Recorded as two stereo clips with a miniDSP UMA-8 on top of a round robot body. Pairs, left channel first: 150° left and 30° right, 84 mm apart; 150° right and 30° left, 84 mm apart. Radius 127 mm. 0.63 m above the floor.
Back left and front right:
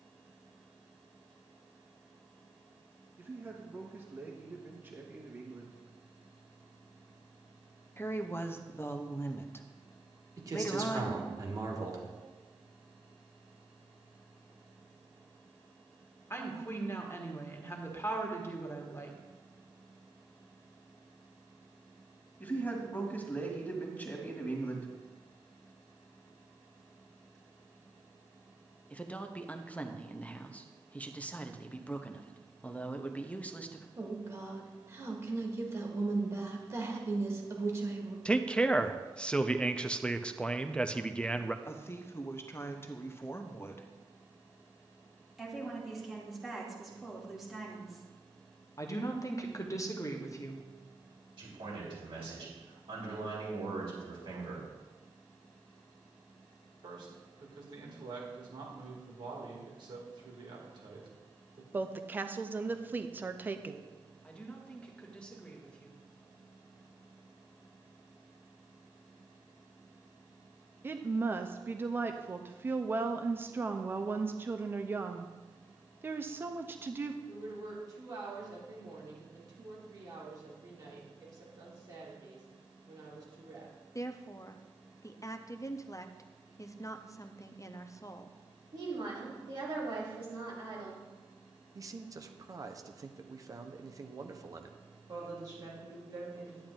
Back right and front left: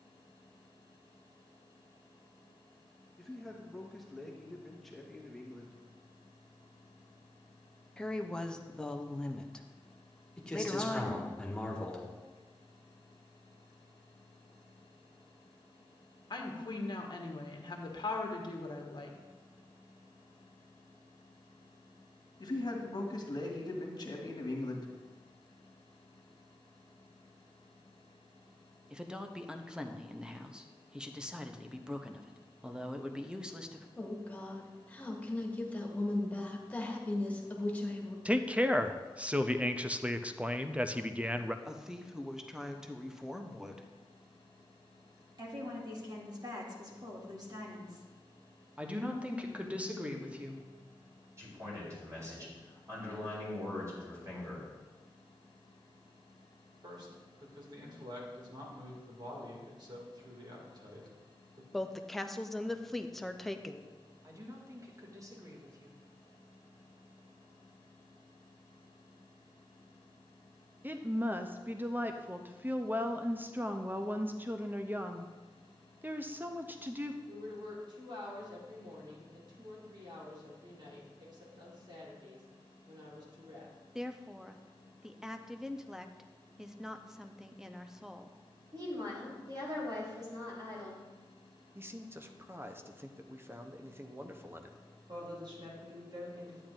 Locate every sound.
3.2 s a man speaking: 65° right, 1.3 m
8.0 s a woman speaking: 140° left, 0.8 m
10.4 s a man speaking: 70° right, 1.7 m
16.3 s a woman speaking: 155° right, 1.4 m
22.4 s a man speaking: 145° right, 1.7 m
28.9 s a man speaking: 100° left, 0.9 m
34.0 s a woman speaking: 80° right, 1.8 m
38.2 s a man speaking: 85° left, 0.6 m
41.6 s a woman speaking: 110° left, 0.9 m
45.4 s a woman speaking: 55° left, 2.5 m
48.8 s a woman speaking: 105° left, 1.1 m
51.4 s a man speaking: 25° right, 4.5 m
56.8 s a man speaking: straight ahead, 2.5 m
61.7 s a woman speaking: 65° right, 0.7 m
64.2 s a woman speaking: 75° left, 1.9 m
70.8 s a woman speaking: 5° right, 0.7 m
77.3 s a woman speaking: 10° left, 3 m
84.0 s a woman speaking: 110° left, 0.7 m
88.7 s a woman speaking: 10° right, 3.5 m
91.8 s a man speaking: 20° right, 0.9 m
95.1 s a woman speaking: 15° left, 2.5 m